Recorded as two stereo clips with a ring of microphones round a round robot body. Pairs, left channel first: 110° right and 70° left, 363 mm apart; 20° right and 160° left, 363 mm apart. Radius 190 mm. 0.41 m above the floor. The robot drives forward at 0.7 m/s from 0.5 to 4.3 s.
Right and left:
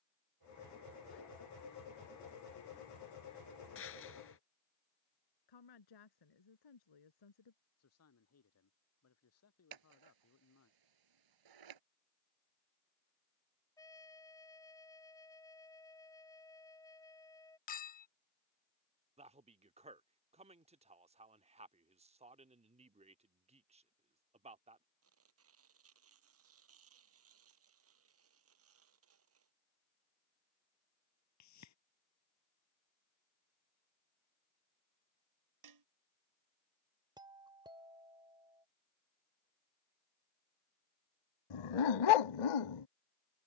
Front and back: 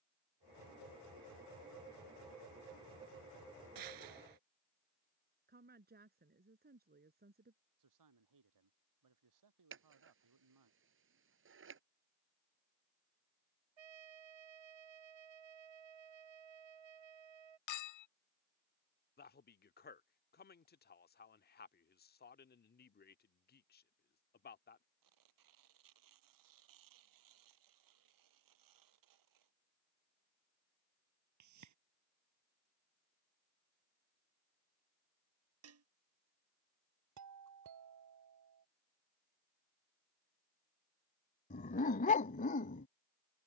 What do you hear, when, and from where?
3.8 s a gunshot: 170° right
5.5 s a woman speaking: 135° right
7.8 s a man speaking: 165° right
9.7 s scissors: 100° left
13.8 s a trumpet: 165° left
17.7 s a clink: 50° right
19.2 s a man speaking: 10° left
25.0 s tearing paper: 120° left
31.4 s a whoosh: 160° right
35.6 s dishes clattering: 105° left
37.2 s a doorbell: 145° left
41.5 s a dog barking: 95° right